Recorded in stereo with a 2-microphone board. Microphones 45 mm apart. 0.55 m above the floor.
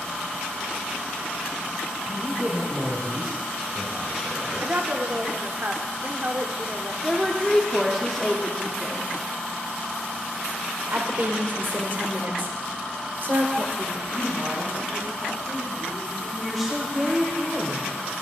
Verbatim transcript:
I dropped it over in the cup. Then held it together. There were three courses ate the teacher. At the babies and sit in ten minutes. So I kept thinking, you're so very good.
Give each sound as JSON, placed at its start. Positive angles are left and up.
{"t": 2.0, "sound": "a man speaking", "side_deg": -45, "distance_m": 2.0}
{"t": 4.6, "sound": "a woman speaking", "side_deg": -45, "distance_m": 1.0}
{"t": 7.0, "sound": "a woman speaking", "side_deg": 10, "distance_m": 1.4}
{"t": 10.9, "sound": "a woman speaking", "side_deg": -55, "distance_m": 1.6}
{"t": 14.1, "sound": "a woman speaking", "side_deg": -75, "distance_m": 6.0}
{"t": 16.4, "sound": "a woman speaking", "side_deg": 0, "distance_m": 2.5}